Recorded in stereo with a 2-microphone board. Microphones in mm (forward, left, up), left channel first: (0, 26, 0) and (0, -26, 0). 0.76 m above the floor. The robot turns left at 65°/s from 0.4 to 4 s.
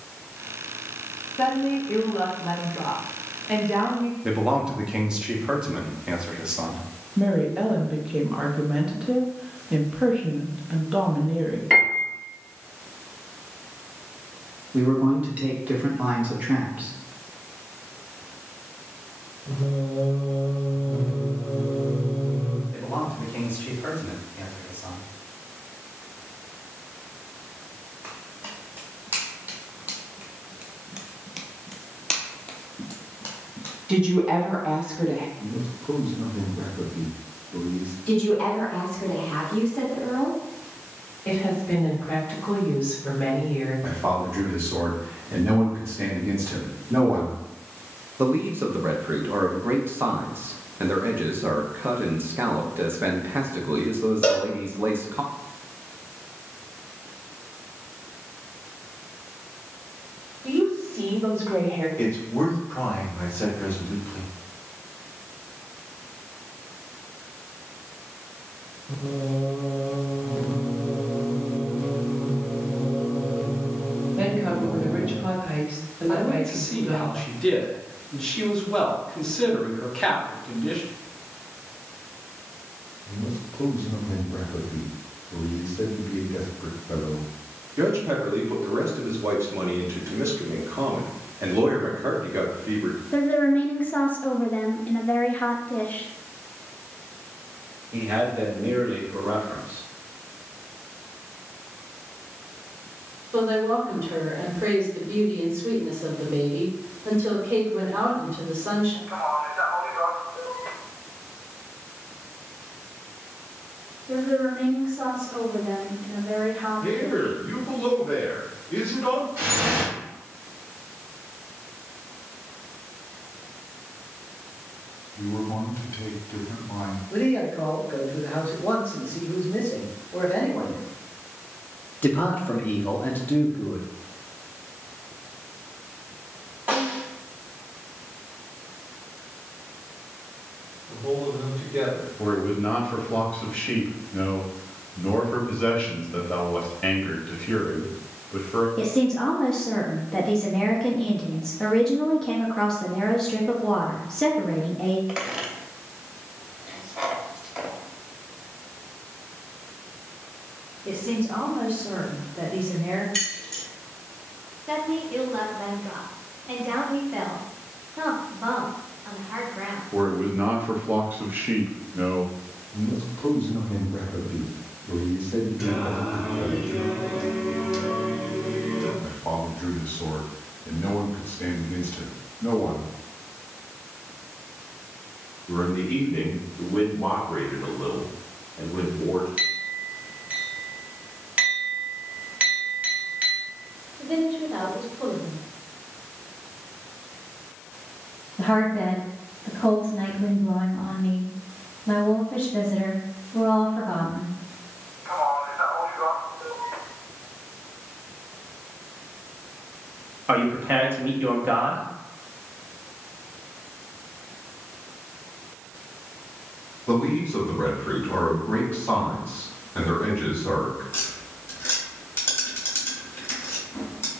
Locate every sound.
1.4 s a woman speaking: 125° left, 0.7 m; by 4.1 s 45° right, 0.7 m
4.2 s a man speaking: 15° right (ahead or behind), 0.7 m
7.2 s a woman speaking: 15° right (ahead or behind), 0.8 m
11.7 s a piano: 5° left (ahead or behind), 1.8 m
14.7 s a man speaking: 30° right (ahead or behind), 1.0 m
19.5 s singing: 15° left (ahead or behind), 0.9 m
22.7 s a man speaking: 35° left (ahead or behind), 1.7 m
28.0 s footsteps: 45° right (ahead or behind), 1.8 m; by 33.8 s 35° left (ahead or behind), 1.5 m
33.9 s a woman speaking: 20° right (ahead or behind), 1.0 m
35.4 s a man speaking: 30° right (ahead or behind), 1.0 m
38.1 s a woman speaking: 20° left (ahead or behind), 1.8 m
41.2 s a woman speaking: 30° left (ahead or behind), 2.0 m
43.8 s a man speaking: 60° right (ahead or behind), 1.2 m
48.2 s a man speaking: 45° right (ahead or behind), 0.6 m
54.2 s a cowbell: 30° left (ahead or behind), 0.8 m
60.4 s a woman speaking: 55° right (ahead or behind), 1.8 m
62.0 s a man speaking: 30° left (ahead or behind), 1.7 m
68.9 s singing: 5° right (ahead or behind), 0.6 m
74.2 s a woman speaking: 25° right (ahead or behind), 1.3 m
76.1 s a man speaking: 15° left (ahead or behind), 1.0 m
83.1 s a man speaking: 55° left (ahead or behind), 0.9 m
87.8 s a man speaking: 60° right (ahead or behind), 1.0 m
93.1 s a woman speaking: 35° left (ahead or behind), 0.5 m
97.9 s a man speaking: 50° right (ahead or behind), 1.4 m
103.3 s a woman speaking: 45° right (ahead or behind), 2 m
109.1 s a man speaking: 35° right (ahead or behind), 1.4 m
114.1 s a woman speaking: 15° right (ahead or behind), 1.1 m
116.8 s a man speaking: 25° left (ahead or behind), 1.3 m
119.4 s dripping: 45° right (ahead or behind), 2 m
125.2 s a man speaking: 60° left (ahead or behind), 0.9 m
127.1 s a man speaking: 35° left (ahead or behind), 1.3 m
132.0 s a man speaking: 35° left (ahead or behind), 0.7 m
136.7 s a snare drum: 35° right (ahead or behind), 1.3 m
140.9 s a man speaking: 35° right (ahead or behind), 1.4 m
142.2 s a man speaking: 20° left (ahead or behind), 0.9 m
148.8 s a woman speaking: 10° left (ahead or behind), 0.7 m
155.1 s a squeak: 15° right (ahead or behind), 0.7 m
160.8 s a woman speaking: 35° right (ahead or behind), 1.4 m
163.1 s keys jangling: 10° left (ahead or behind), 1.0 m
164.7 s a woman speaking: 30° right (ahead or behind), 1.1 m
169.9 s a man speaking: 35° right (ahead or behind), 0.7 m
172.7 s a man speaking: 35° left (ahead or behind), 1.9 m
175.6 s singing: 5° right (ahead or behind), 0.8 m
179.0 s a man speaking: 35° left (ahead or behind), 1.3 m
185.5 s a man speaking: 15° left (ahead or behind), 1.5 m
189.4 s a clink: 30° right (ahead or behind), 0.9 m
194.0 s a woman speaking: 25° right (ahead or behind), 1.4 m
198.4 s a woman speaking: 25° left (ahead or behind), 0.9 m
205.1 s a man speaking: 35° right (ahead or behind), 1.5 m
210.3 s a man speaking: 35° right (ahead or behind), 0.9 m
216.9 s a man speaking: 35° left (ahead or behind), 1.8 m
220.9 s tapping: 45° left (ahead or behind), 1.3 m